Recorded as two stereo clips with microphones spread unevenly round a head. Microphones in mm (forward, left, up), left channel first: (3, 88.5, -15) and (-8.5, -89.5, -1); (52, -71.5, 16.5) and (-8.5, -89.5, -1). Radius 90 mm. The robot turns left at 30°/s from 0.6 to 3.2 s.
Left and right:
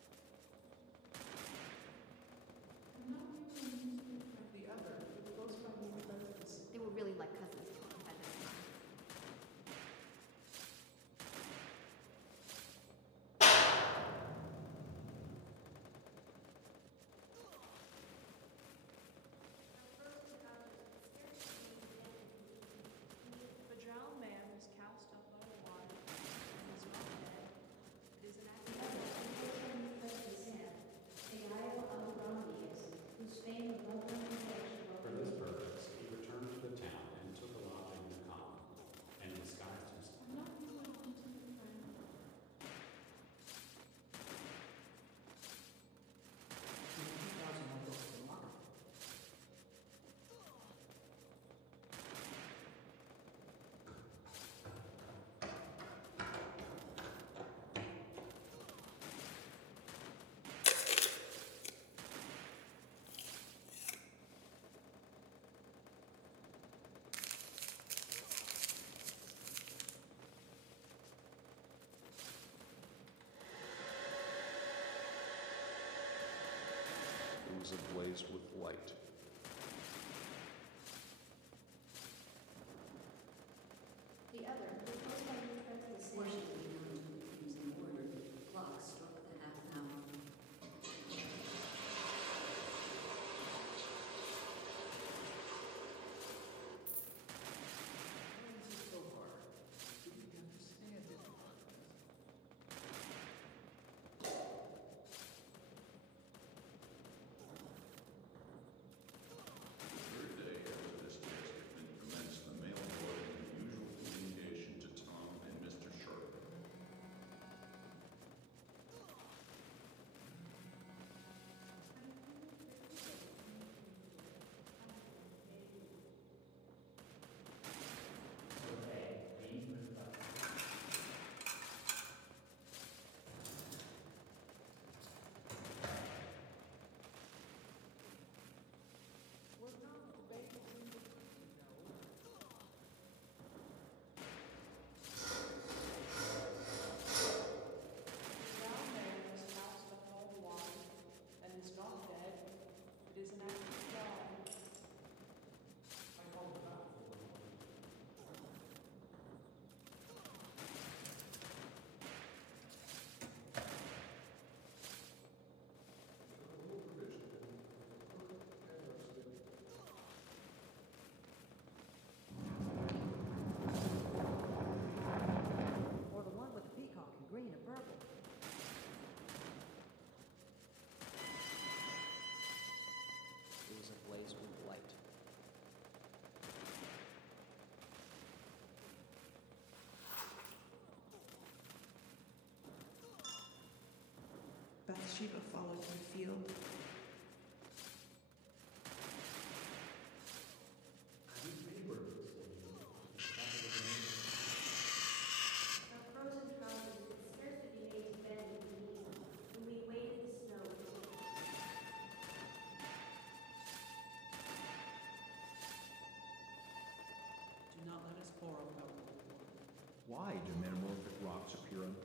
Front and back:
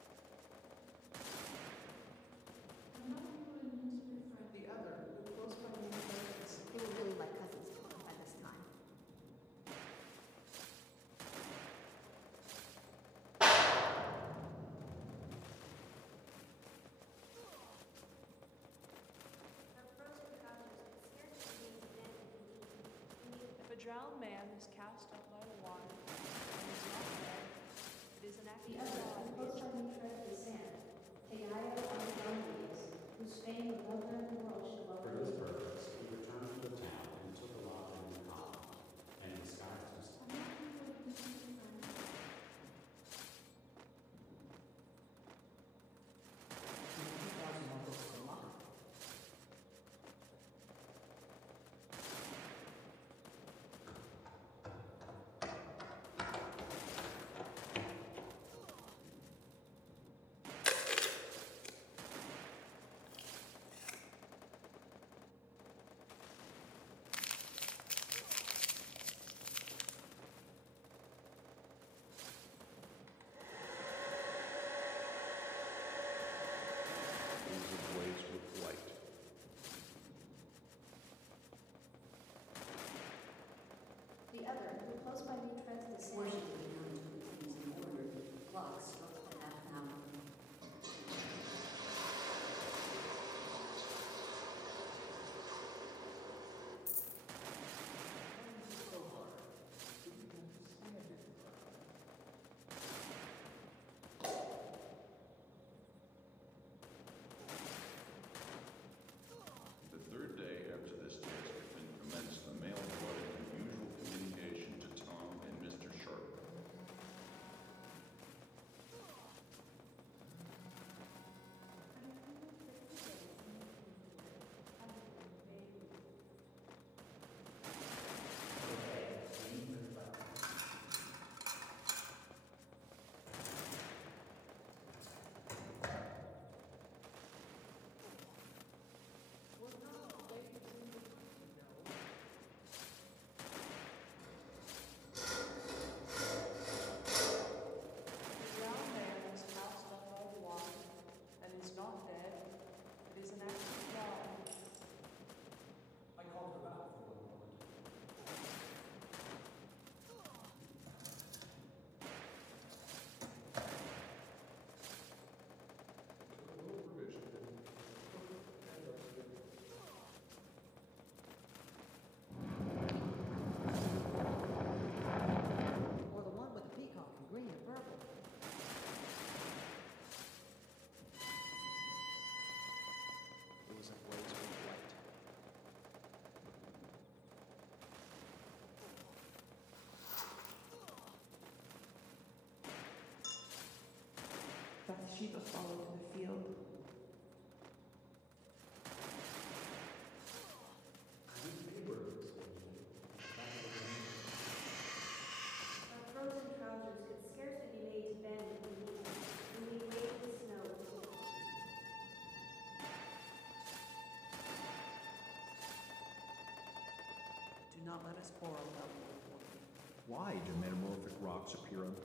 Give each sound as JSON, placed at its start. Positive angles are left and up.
{"t": 2.9, "sound": "a woman speaking", "azimuth_deg": -120, "distance_m": 4.0}
{"t": 4.5, "sound": "a woman speaking", "azimuth_deg": -20, "distance_m": 2.5}
{"t": 6.7, "sound": "a woman speaking", "azimuth_deg": 0, "distance_m": 0.9}
{"t": 13.4, "sound": "a clap", "azimuth_deg": 130, "distance_m": 0.8}
{"t": 19.8, "sound": "a woman speaking", "azimuth_deg": -70, "distance_m": 3.5}
{"t": 23.6, "sound": "a woman speaking", "azimuth_deg": -70, "distance_m": 1.3}
{"t": 28.6, "sound": "a woman speaking", "azimuth_deg": -75, "distance_m": 3.5}
{"t": 35.0, "sound": "a man speaking", "azimuth_deg": 20, "distance_m": 2.5}
{"t": 40.2, "sound": "a woman speaking", "azimuth_deg": 25, "distance_m": 1.7}
{"t": 47.0, "sound": "a man speaking", "azimuth_deg": -145, "distance_m": 1.3}
{"t": 53.9, "sound": "running footsteps", "azimuth_deg": -75, "distance_m": 3.0}
{"t": 60.6, "sound": "chewing", "azimuth_deg": 55, "distance_m": 0.6}
{"t": 67.1, "sound": "crumpling", "azimuth_deg": -65, "distance_m": 0.6}
{"t": 73.1, "sound": "a hair dryer", "azimuth_deg": -110, "distance_m": 1.4}
{"t": 77.5, "sound": "a man speaking", "azimuth_deg": 145, "distance_m": 0.7}
{"t": 84.3, "sound": "a woman speaking", "azimuth_deg": -25, "distance_m": 2.5}
{"t": 86.0, "sound": "a woman speaking", "azimuth_deg": -115, "distance_m": 3.0}
{"t": 90.6, "sound": "a toilet flushing", "azimuth_deg": -150, "distance_m": 1.1}
{"t": 96.9, "sound": "a dropped coin", "azimuth_deg": -10, "distance_m": 0.5}
{"t": 98.3, "sound": "a man speaking", "azimuth_deg": 130, "distance_m": 1.5}
{"t": 104.2, "sound": "a pop", "azimuth_deg": -90, "distance_m": 4.0}
{"t": 109.9, "sound": "a man speaking", "azimuth_deg": -100, "distance_m": 2.0}
{"t": 116.3, "sound": "a phone buzzing", "azimuth_deg": 0, "distance_m": 2.5}
{"t": 122.0, "sound": "a woman speaking", "azimuth_deg": -125, "distance_m": 1.6}
{"t": 128.5, "sound": "a man speaking", "azimuth_deg": -40, "distance_m": 4.0}
{"t": 130.1, "sound": "a dropped coin", "azimuth_deg": -140, "distance_m": 1.1}
{"t": 133.3, "sound": "a drawer", "azimuth_deg": -30, "distance_m": 1.9}
{"t": 139.6, "sound": "a woman speaking", "azimuth_deg": 25, "distance_m": 1.5}
{"t": 144.2, "sound": "sawing", "azimuth_deg": -70, "distance_m": 3.5}
{"t": 148.3, "sound": "a woman speaking", "azimuth_deg": -30, "distance_m": 1.9}
{"t": 154.5, "sound": "keys jangling", "azimuth_deg": -155, "distance_m": 2.0}
{"t": 156.2, "sound": "a man speaking", "azimuth_deg": -45, "distance_m": 4.5}
{"t": 160.9, "sound": "a drawer", "azimuth_deg": -140, "distance_m": 1.1}
{"t": 166.2, "sound": "a man speaking", "azimuth_deg": -90, "distance_m": 3.5}
{"t": 172.3, "sound": "snoring", "azimuth_deg": -30, "distance_m": 0.9}
{"t": 176.1, "sound": "a man speaking", "azimuth_deg": 20, "distance_m": 0.7}
{"t": 181.1, "sound": "a violin", "azimuth_deg": -40, "distance_m": 3.0}
{"t": 183.7, "sound": "a man speaking", "azimuth_deg": 30, "distance_m": 0.6}
{"t": 189.8, "sound": "a zipper", "azimuth_deg": 5, "distance_m": 1.1}
{"t": 193.2, "sound": "a clink", "azimuth_deg": -20, "distance_m": 1.4}
{"t": 194.9, "sound": "a woman speaking", "azimuth_deg": 95, "distance_m": 0.9}
{"t": 201.3, "sound": "a man speaking", "azimuth_deg": -15, "distance_m": 2.5}
{"t": 203.2, "sound": "cutlery clinking", "azimuth_deg": 105, "distance_m": 0.6}
{"t": 205.9, "sound": "a woman speaking", "azimuth_deg": -105, "distance_m": 2.0}
{"t": 211.1, "sound": "a violin", "azimuth_deg": 0, "distance_m": 2.5}
{"t": 217.6, "sound": "a woman speaking", "azimuth_deg": -35, "distance_m": 1.3}
{"t": 220.1, "sound": "a man speaking", "azimuth_deg": -15, "distance_m": 0.6}